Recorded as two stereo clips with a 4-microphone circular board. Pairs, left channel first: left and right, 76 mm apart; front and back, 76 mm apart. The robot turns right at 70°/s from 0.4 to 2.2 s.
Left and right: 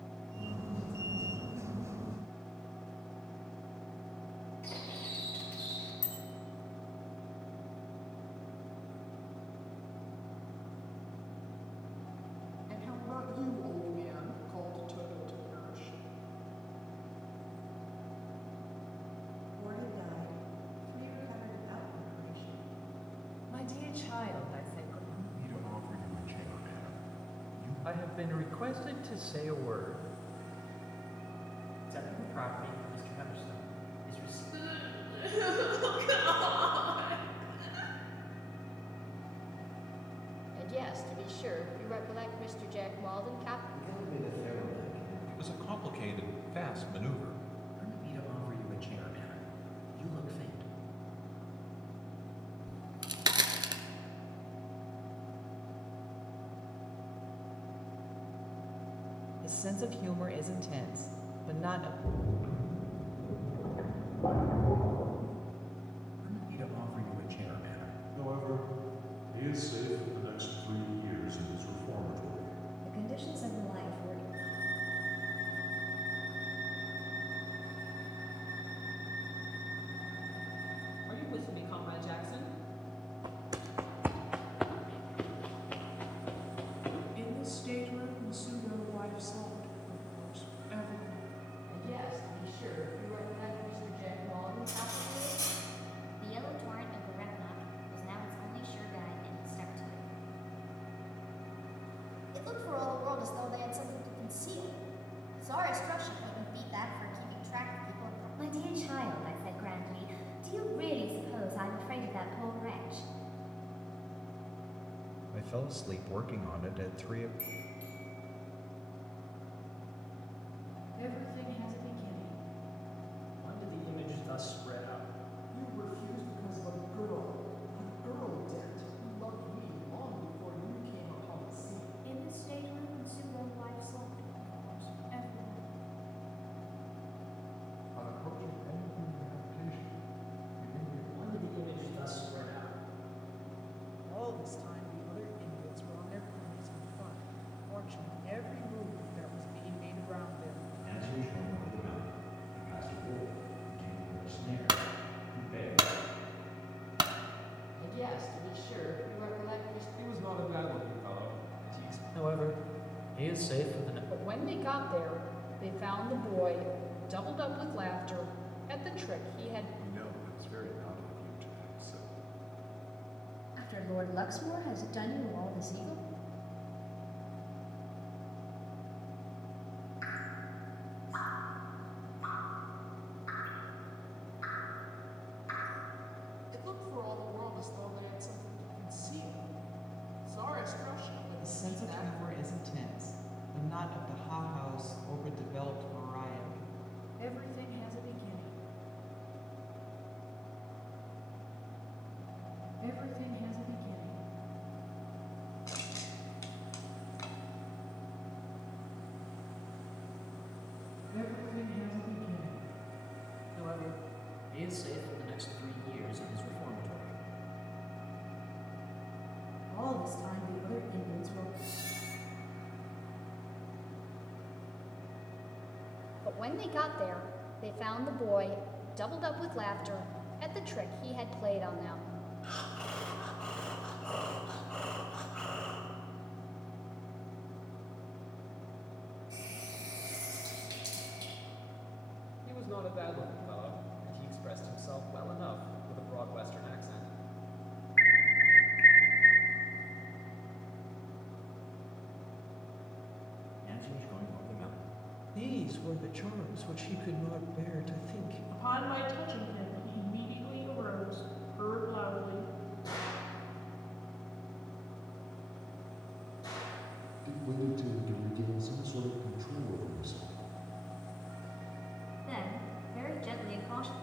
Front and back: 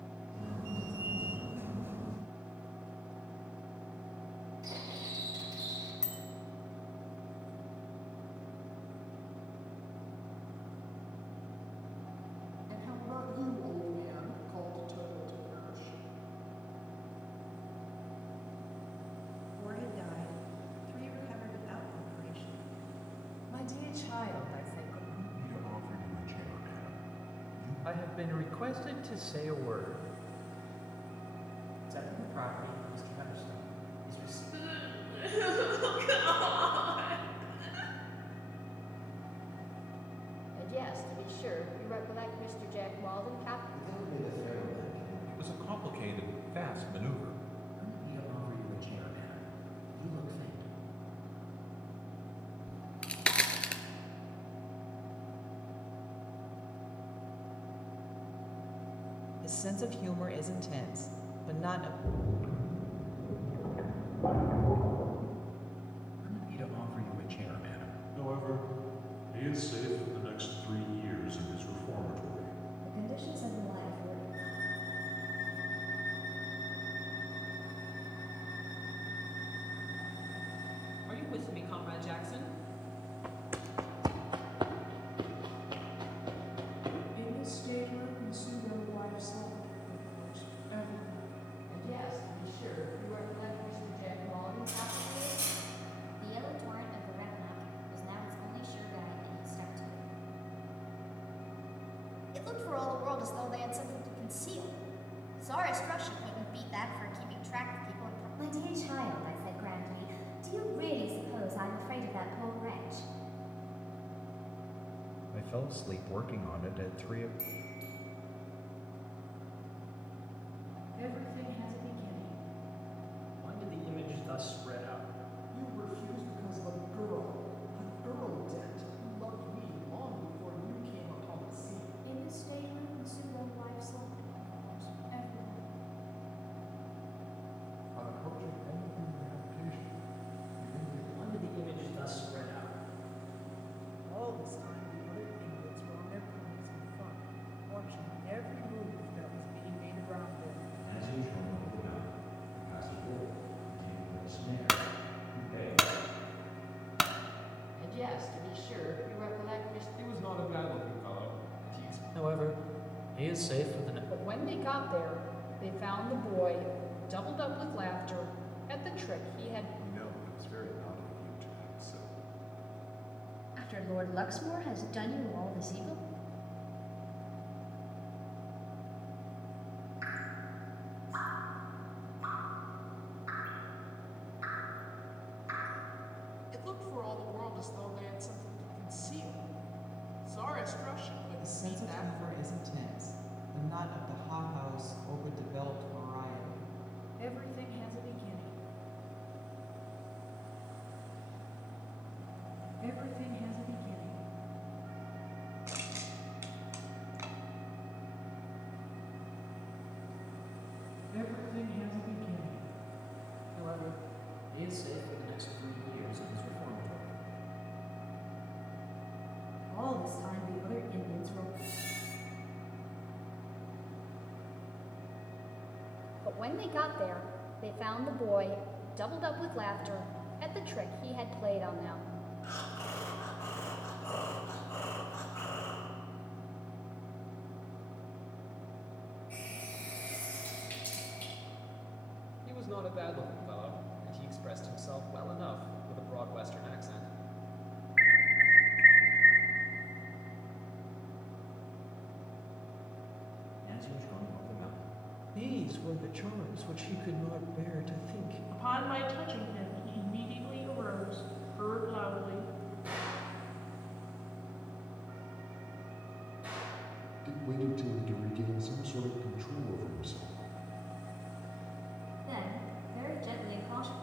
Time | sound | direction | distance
4.6 | cutlery clinking | 150° left | 3.5 m
6.0 | a bicycle bell | 80° left | 2 m
12.7 | a woman speaking | 170° right | 3 m
19.6 | a woman speaking | 80° right | 3.5 m
23.5 | a woman speaking | 30° left | 1.7 m
25.1 | a man speaking | 140° right | 2 m
27.8 | a man speaking | 130° right | 1.1 m
31.9 | a man speaking | 155° left | 3.5 m
34.5 | crying | 125° right | 2 m
40.5 | a woman speaking | 10° right | 1.0 m
43.7 | a man speaking | 30° left | 6.5 m
45.3 | a man speaking | 170° left | 1.4 m
47.8 | a man speaking | 175° left | 3.5 m
52.7 | a crack | 75° right | 0.9 m
59.4 | a woman speaking | 60° right | 0.9 m
62.0 | a splash | 55° left | 2 m
66.2 | a man speaking | 70° right | 2 m
68.2 | a man speaking | 80° right | 4.5 m
72.8 | a woman speaking | 170° left | 4 m
74.3 | a violin | 40° right | 4.5 m
81.1 | a woman speaking | 90° left | 3 m
83.2 | footsteps | 105° right | 1.0 m
87.2 | a woman speaking | straight ahead | 3.5 m
91.7 | a woman speaking | 30° right | 2.5 m
94.7 | cutlery clinking | 125° left | 4.5 m
96.2 | a woman speaking | 160° left | 2.5 m
102.3 | a woman speaking | 95° right | 2 m
108.4 | a woman speaking | 155° right | 1.8 m
115.3 | a man speaking | 15° right | 0.9 m
117.4 | a chime | 25° left | 4 m
121.0 | a woman speaking | 125° left | 4.5 m
123.4 | a man speaking | 110° left | 3.5 m
125.5 | a woman speaking | 110° left | 1.9 m
132.0 | a woman speaking | 30° left | 3 m
137.9 | a man speaking | 130° left | 1.7 m
141.1 | a man speaking | 100° right | 4.5 m
144.1 | a woman speaking | 175° left | 1.3 m
150.8 | a man speaking | 15° left | 6 m
154.7 | a clunk | 85° right | 0.8 m
157.8 | a woman speaking | 105° left | 2.0 m
160.0 | a man speaking | 55° right | 2.5 m
162.2 | a man speaking | 115° left | 1.2 m
164.1 | a woman speaking | 45° right | 1.4 m
169.8 | a man speaking | 45° right | 1.9 m
173.6 | a woman speaking | 75° left | 1.6 m
180.0 | dripping | 135° left | 3 m
186.5 | a woman speaking | 85° right | 2 m
191.4 | a woman speaking | 165° left | 2.5 m
197.2 | a woman speaking | 50° left | 1.6 m
202.8 | a woman speaking | 125° right | 3 m
205.7 | crushing | 125° left | 1.2 m
211.1 | a woman speaking | 65° left | 2.0 m
213.6 | a man speaking | 175° left | 3 m
219.7 | a woman speaking | 70° left | 3 m
221.5 | a squeak | 65° right | 3 m
226.2 | a woman speaking | 160° left | 0.9 m
232.4 | breathing | 20° left | 1.9 m
239.3 | a running tap | 70° right | 3.5 m
242.5 | a man speaking | 105° left | 1.1 m
248.0 | an alarm | 115° left | 1.4 m
253.6 | a man speaking | 30° left | 2.5 m
255.3 | a woman speaking | 145° left | 1.3 m
258.5 | a woman speaking | 75° left | 2.5 m
262.8 | a gunshot | 110° left | 5.5 m
267.2 | a man speaking | 100° right | 3.5 m
272.3 | a woman speaking | 165° left | 2.5 m